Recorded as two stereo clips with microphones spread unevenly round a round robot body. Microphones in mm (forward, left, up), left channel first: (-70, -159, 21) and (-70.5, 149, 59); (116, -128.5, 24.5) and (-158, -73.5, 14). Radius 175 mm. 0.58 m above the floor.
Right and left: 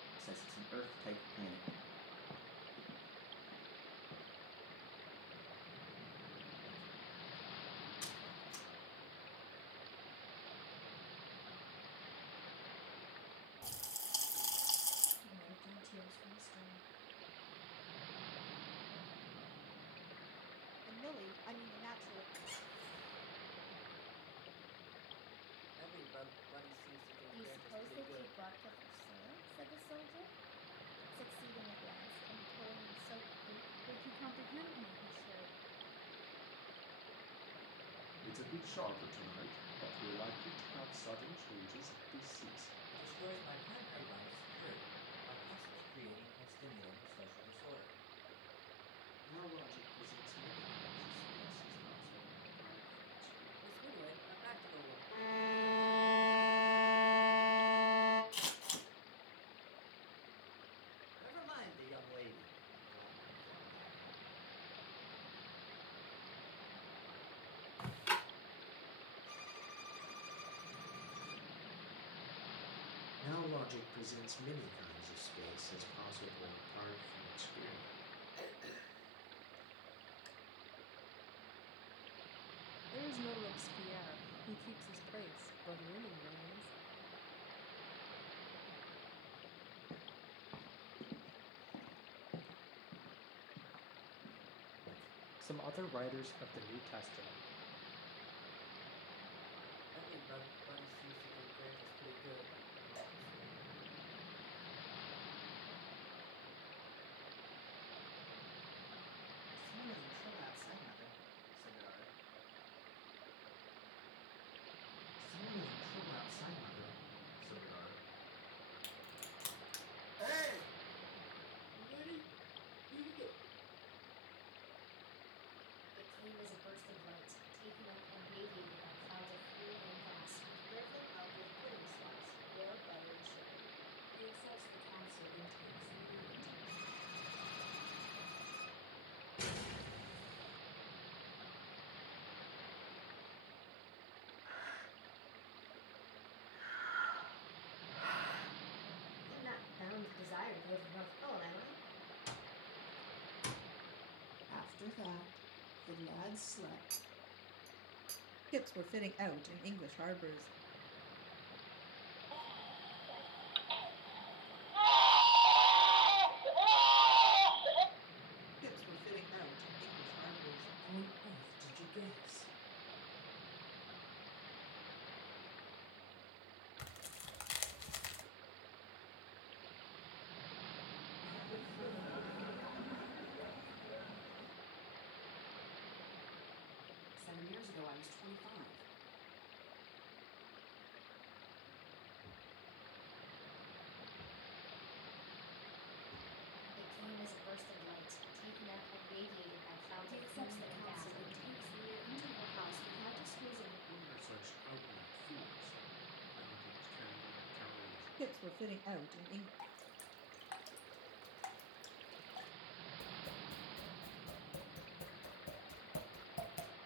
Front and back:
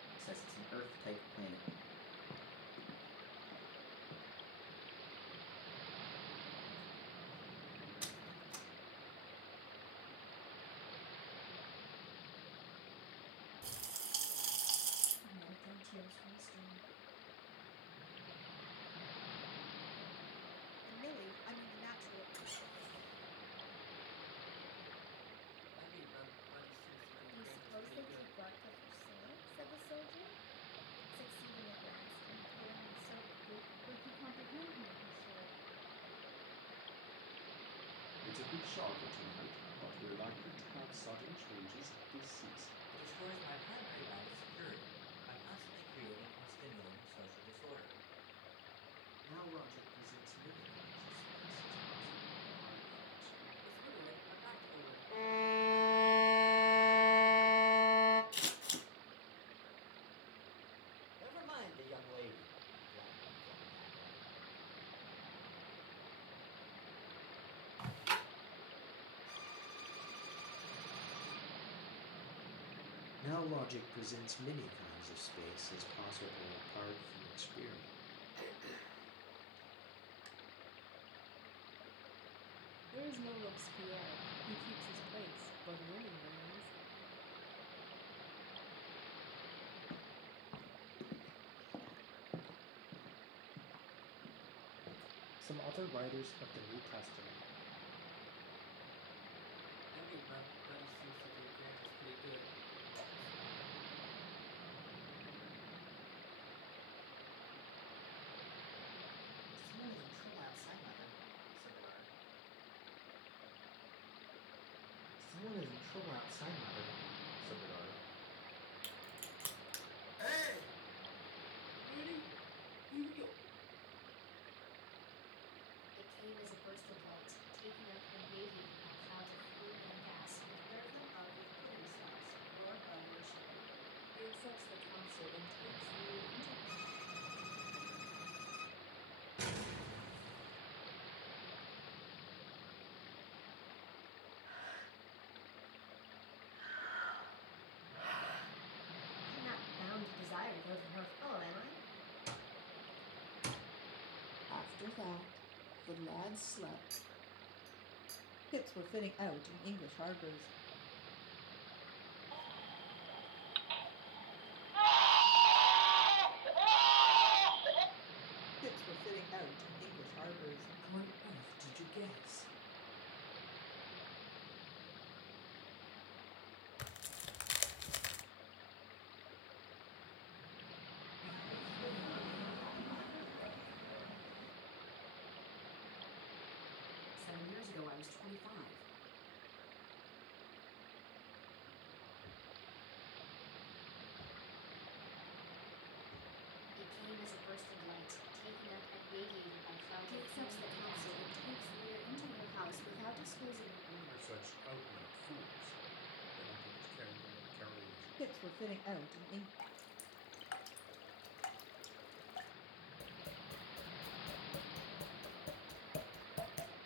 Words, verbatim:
since it's an Earth-type planet. The Millie, I mean the natural. Do you suppose they keep vodka for sale? Said the soldier, succeeding at last in pulling the soap boot. Would you comprehend me? He said. It's a bit sharper tonight, but we're likely to have sudden changes this season. It destroys my primary line of security by possibly creating or stimulating social disorder. Now logic presents many kinds of space as possible. It's literally a practical one. Never mind the young lady. Now logic presents many kinds of space as possible apart from experience. There is no Robespierre. He keeps his place, but women remains. Some other writers of the New Testament. I mean, but, but it seems that the grant is pretty good. Someone is in trouble outside, Mother, said Dara. Someone is in trouble outside, Mother, said Dara. Hey! Beauty, here you go. It came as a bursting bolt, taking up and radiating a cloud of fuel and gas, with river up with pudding slides, or butter and sugar. He accepts the council and takes new into desire to go to the North Pole, am I? After that, the lads slept. Ships were fitting out in English harbors. Ships were fitting out in English harbors. How on earth did you guess? Seven years ago, I was twenty-five. It came as a burst of light, taking up and radiating by clouds. He accepts the council and takes Leah into her house without disclosing it. Women are such outright fools. I don't think it's carrying them like Carolina. Ships were fitting out in England.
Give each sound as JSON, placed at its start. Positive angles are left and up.
{"t": 0.2, "sound": "a man speaking", "azimuth_deg": -10, "distance_m": 0.9}
{"t": 1.7, "sound": "footsteps", "azimuth_deg": 130, "distance_m": 0.6}
{"t": 8.0, "sound": "a squeak", "azimuth_deg": -105, "distance_m": 3.5}
{"t": 13.6, "sound": "a pop", "azimuth_deg": -165, "distance_m": 1.6}
{"t": 15.2, "sound": "a woman speaking", "azimuth_deg": -30, "distance_m": 4.0}
{"t": 20.9, "sound": "a woman speaking", "azimuth_deg": -15, "distance_m": 0.6}
{"t": 22.3, "sound": "a squeak", "azimuth_deg": -80, "distance_m": 3.0}
{"t": 25.8, "sound": "a man speaking", "azimuth_deg": -170, "distance_m": 1.9}
{"t": 27.3, "sound": "a woman speaking", "azimuth_deg": -10, "distance_m": 0.9}
{"t": 33.9, "sound": "a woman speaking", "azimuth_deg": 100, "distance_m": 0.7}
{"t": 38.2, "sound": "a man speaking", "azimuth_deg": -150, "distance_m": 1.4}
{"t": 42.9, "sound": "a man speaking", "azimuth_deg": -20, "distance_m": 3.0}
{"t": 49.2, "sound": "a man speaking", "azimuth_deg": -35, "distance_m": 5.0}
{"t": 53.6, "sound": "a man speaking", "azimuth_deg": 145, "distance_m": 1.2}
{"t": 55.1, "sound": "a violin", "azimuth_deg": -65, "distance_m": 1.0}
{"t": 58.3, "sound": "scissors", "azimuth_deg": -60, "distance_m": 1.6}
{"t": 61.2, "sound": "a man speaking", "azimuth_deg": -125, "distance_m": 2.5}
{"t": 67.8, "sound": "ticking", "azimuth_deg": -175, "distance_m": 1.7}
{"t": 69.2, "sound": "a violin", "azimuth_deg": -40, "distance_m": 4.0}
{"t": 73.2, "sound": "a man speaking", "azimuth_deg": -60, "distance_m": 1.2}
{"t": 78.3, "sound": "throat clearing", "azimuth_deg": -160, "distance_m": 2.5}
{"t": 82.9, "sound": "a woman speaking", "azimuth_deg": -150, "distance_m": 0.8}
{"t": 89.9, "sound": "footsteps", "azimuth_deg": 20, "distance_m": 1.3}
{"t": 95.4, "sound": "a man speaking", "azimuth_deg": -165, "distance_m": 0.8}
{"t": 99.9, "sound": "a man speaking", "azimuth_deg": 10, "distance_m": 2.5}
{"t": 103.0, "sound": "dripping", "azimuth_deg": -45, "distance_m": 4.5}
{"t": 109.6, "sound": "a man speaking", "azimuth_deg": 15, "distance_m": 3.5}
{"t": 115.2, "sound": "a man speaking", "azimuth_deg": -110, "distance_m": 2.0}
{"t": 118.8, "sound": "a crack", "azimuth_deg": -110, "distance_m": 1.9}
{"t": 120.2, "sound": "a shout", "azimuth_deg": 10, "distance_m": 1.2}
{"t": 121.8, "sound": "a child speaking", "azimuth_deg": -25, "distance_m": 1.2}
{"t": 126.0, "sound": "a woman speaking", "azimuth_deg": 15, "distance_m": 3.0}
{"t": 130.7, "sound": "a woman speaking", "azimuth_deg": -30, "distance_m": 5.0}
{"t": 134.1, "sound": "a woman speaking", "azimuth_deg": -80, "distance_m": 1.7}
{"t": 136.7, "sound": "a violin", "azimuth_deg": -35, "distance_m": 4.5}
{"t": 139.4, "sound": "an explosion", "azimuth_deg": -145, "distance_m": 2.0}
{"t": 144.4, "sound": "breathing", "azimuth_deg": 135, "distance_m": 1.4}
{"t": 149.2, "sound": "a woman speaking", "azimuth_deg": -25, "distance_m": 2.5}
{"t": 152.3, "sound": "an alarm clock", "azimuth_deg": -135, "distance_m": 1.6}
{"t": 154.5, "sound": "a woman speaking", "azimuth_deg": -75, "distance_m": 1.0}
{"t": 156.9, "sound": "a clink", "azimuth_deg": 120, "distance_m": 1.0}
{"t": 158.5, "sound": "a woman speaking", "azimuth_deg": 50, "distance_m": 0.6}
{"t": 162.3, "sound": "a baby crying", "azimuth_deg": 165, "distance_m": 0.6}
{"t": 168.6, "sound": "a woman speaking", "azimuth_deg": -85, "distance_m": 1.8}
{"t": 170.8, "sound": "a woman speaking", "azimuth_deg": -30, "distance_m": 1.7}
{"t": 176.8, "sound": "tearing paper", "azimuth_deg": -55, "distance_m": 0.6}
{"t": 181.2, "sound": "laughter", "azimuth_deg": -20, "distance_m": 3.0}
{"t": 187.2, "sound": "a woman speaking", "azimuth_deg": -35, "distance_m": 3.5}
{"t": 192.2, "sound": "a thud", "azimuth_deg": 5, "distance_m": 3.5}
{"t": 196.8, "sound": "a woman speaking", "azimuth_deg": 5, "distance_m": 3.5}
{"t": 200.1, "sound": "a woman speaking", "azimuth_deg": -45, "distance_m": 1.3}
{"t": 203.9, "sound": "a man speaking", "azimuth_deg": -110, "distance_m": 2.5}
{"t": 208.2, "sound": "a woman speaking", "azimuth_deg": 35, "distance_m": 0.6}
{"t": 209.6, "sound": "dripping", "azimuth_deg": -50, "distance_m": 1.0}
{"t": 213.0, "sound": "tapping", "azimuth_deg": -45, "distance_m": 1.7}